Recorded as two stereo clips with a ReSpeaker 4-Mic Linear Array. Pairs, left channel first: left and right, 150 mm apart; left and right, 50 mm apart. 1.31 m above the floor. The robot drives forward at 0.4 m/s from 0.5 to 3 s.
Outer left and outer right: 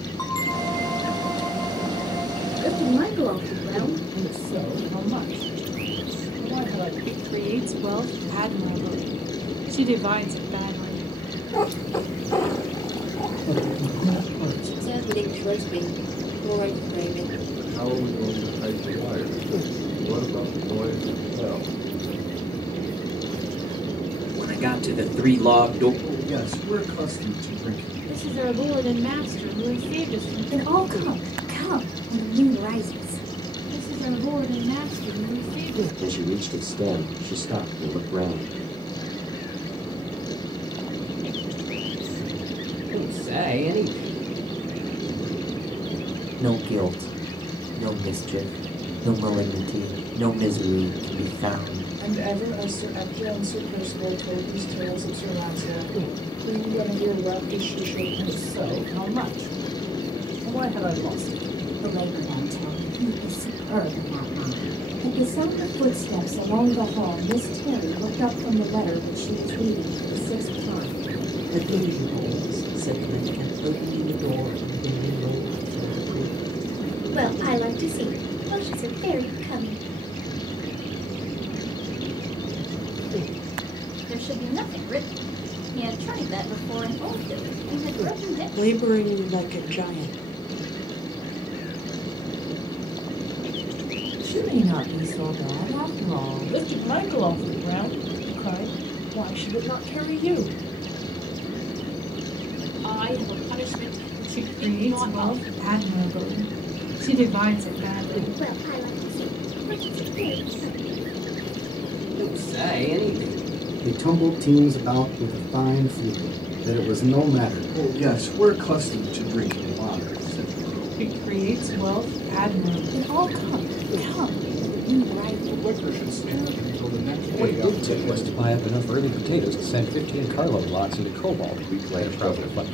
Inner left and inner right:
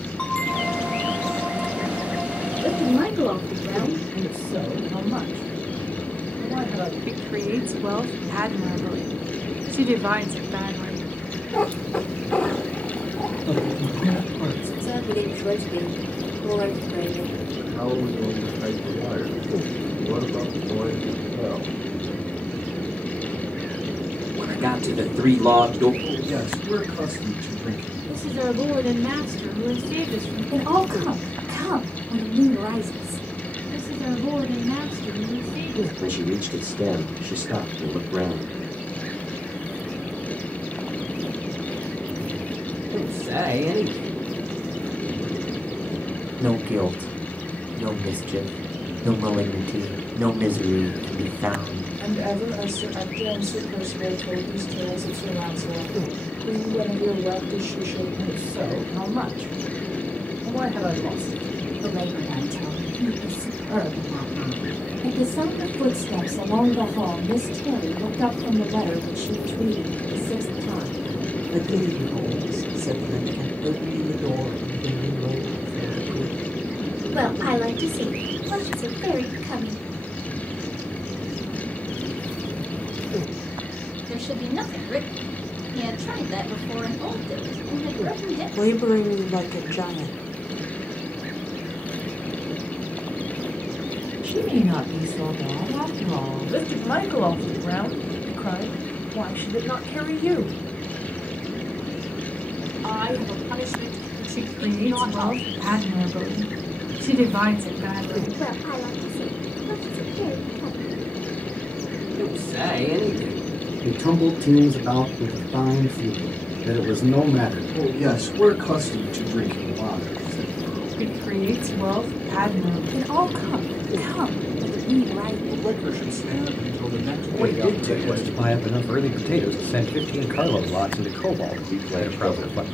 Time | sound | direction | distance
0.2 | a bell | 15° left (ahead or behind) | 1.2 m
2.6 | a woman speaking | 30° right (ahead or behind) | 2.5 m
4.1 | a man speaking | 40° right (ahead or behind) | 1.4 m
7.1 | a woman speaking | 40° right (ahead or behind) | 0.5 m
11.5 | a cat meowing | 20° left (ahead or behind) | 0.7 m
13.5 | a man speaking | 45° left (ahead or behind) | 0.9 m
14.8 | a woman speaking | 40° left (ahead or behind) | 1.0 m
17.5 | a man speaking | 15° right (ahead or behind) | 1.5 m
24.4 | a man speaking | 75° right (ahead or behind) | 1.3 m
26.0 | a man speaking | 25° right (ahead or behind) | 2 m
28.1 | a woman speaking | 45° right (ahead or behind) | 2 m
30.5 | a woman speaking | 80° right | 1.4 m
33.7 | a woman speaking | 30° right (ahead or behind) | 2 m
36.0 | a man speaking | 30° right (ahead or behind) | 2.0 m
42.9 | a man speaking | 55° right (ahead or behind) | 0.7 m
46.4 | a man speaking | 40° right (ahead or behind) | 1.1 m
52.0 | a woman speaking | 65° right (ahead or behind) | 1.8 m
58.2 | a man speaking | 25° right (ahead or behind) | 0.9 m
61.8 | a woman speaking | 20° right (ahead or behind) | 2.5 m
65.0 | a woman speaking | 20° right (ahead or behind) | 2.5 m
71.5 | a woman speaking | 60° right (ahead or behind) | 0.7 m
77.1 | a woman speaking | 55° right (ahead or behind) | 2 m
84.1 | a woman speaking | 10° right (ahead or behind) | 1.6 m
88.6 | a woman speaking | 70° left (ahead or behind) | 0.8 m
94.2 | a woman speaking | 25° right (ahead or behind) | 1.3 m
96.5 | a woman speaking | 40° left (ahead or behind) | 0.7 m
102.8 | a woman speaking | 55° right (ahead or behind) | 0.9 m
104.4 | a woman speaking | 45° right (ahead or behind) | 1.1 m
108.4 | a woman speaking | 80° left | 0.6 m
112.2 | a man speaking | 45° right (ahead or behind) | 2.5 m
113.8 | a man speaking | 35° right (ahead or behind) | 2.5 m
117.7 | a man speaking | centre (ahead or behind) | 2.5 m
121.0 | a woman speaking | 55° right (ahead or behind) | 1.8 m
122.9 | a woman speaking | 45° right (ahead or behind) | 0.5 m
125.5 | a man speaking | 60° right (ahead or behind) | 2.5 m
127.3 | a man speaking | 35° left (ahead or behind) | 0.6 m
131.6 | a man speaking | 15° right (ahead or behind) | 2.5 m